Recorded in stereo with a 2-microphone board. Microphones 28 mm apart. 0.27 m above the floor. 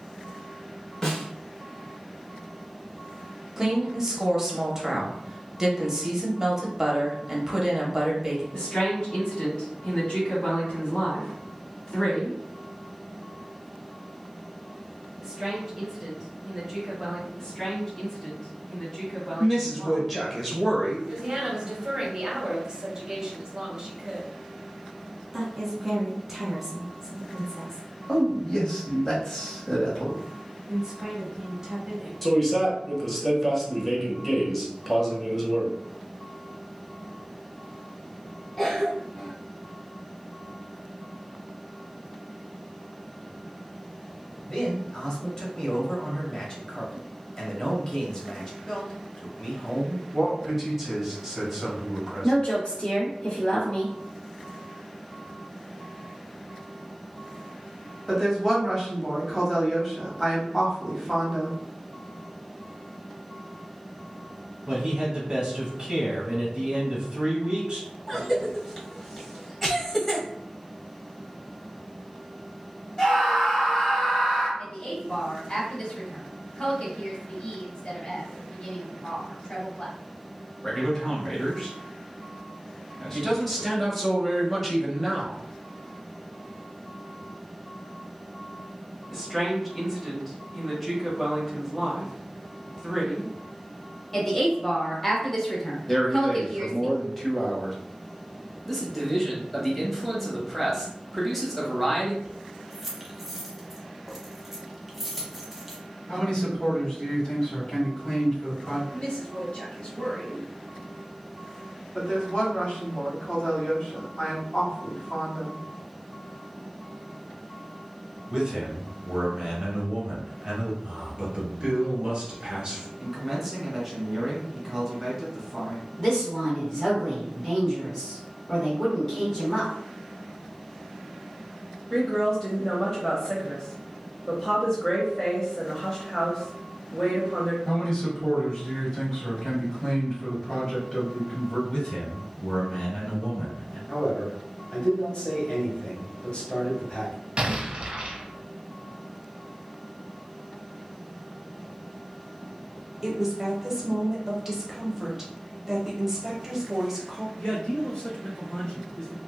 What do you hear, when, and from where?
1.0 s a snare drum: 20° left (ahead or behind), 1.8 m
3.6 s a woman speaking: 20° right (ahead or behind), 0.9 m
8.5 s a woman speaking: 45° left (ahead or behind), 1.9 m
15.2 s a woman speaking: 10° right (ahead or behind), 1.0 m
17.4 s a woman speaking: 10° left (ahead or behind), 1.5 m
19.4 s a woman speaking: 5° left (ahead or behind), 0.9 m
21.1 s a woman speaking: 30° right (ahead or behind), 1.0 m
25.3 s a woman speaking: 10° right (ahead or behind), 1.1 m
28.1 s a man speaking: 20° left (ahead or behind), 1.2 m
30.7 s a woman speaking: 25° right (ahead or behind), 1.6 m
32.2 s a man speaking: centre (ahead or behind), 0.9 m
38.6 s a cough: 10° left (ahead or behind), 1.0 m
44.4 s a man speaking: 25° left (ahead or behind), 1.0 m
50.1 s a man speaking: 5° right (ahead or behind), 1.7 m
52.2 s a woman speaking: 45° left (ahead or behind), 1.5 m
58.1 s a woman speaking: 5° left (ahead or behind), 1.3 m
64.7 s a man speaking: 30° right (ahead or behind), 1.3 m
68.1 s a cough: 15° left (ahead or behind), 1.1 m
73.0 s a scream: 20° left (ahead or behind), 1.5 m
74.6 s a woman speaking: 45° left (ahead or behind), 1.3 m
80.6 s a man speaking: 10° left (ahead or behind), 1.1 m
83.1 s a man speaking: centre (ahead or behind), 0.9 m
89.1 s a woman speaking: centre (ahead or behind), 1.0 m
94.1 s a woman speaking: 10° left (ahead or behind), 0.9 m
95.9 s a man speaking: 10° left (ahead or behind), 1.1 m
98.7 s a man speaking: centre (ahead or behind), 1.1 m
102.2 s keys jangling: 10° right (ahead or behind), 0.8 m
106.1 s a man speaking: 35° left (ahead or behind), 1.8 m
108.9 s a woman speaking: 35° left (ahead or behind), 1.3 m
112.0 s a woman speaking: 40° left (ahead or behind), 1.8 m
118.3 s a man speaking: 35° right (ahead or behind), 1.2 m
120.8 s a man speaking: 30° right (ahead or behind), 1.0 m
123.0 s a man speaking: 10° right (ahead or behind), 1.3 m
126.0 s a woman speaking: 15° left (ahead or behind), 1.7 m
131.9 s a woman speaking: 15° left (ahead or behind), 0.9 m
137.7 s a man speaking: 15° left (ahead or behind), 1.6 m
141.7 s a man speaking: 40° left (ahead or behind), 1.9 m
143.9 s a man speaking: 40° left (ahead or behind), 1.5 m
147.4 s an explosion: 40° right (ahead or behind), 0.6 m
153.0 s a woman speaking: 15° right (ahead or behind), 1.0 m
157.4 s a man speaking: 50° left (ahead or behind), 1.6 m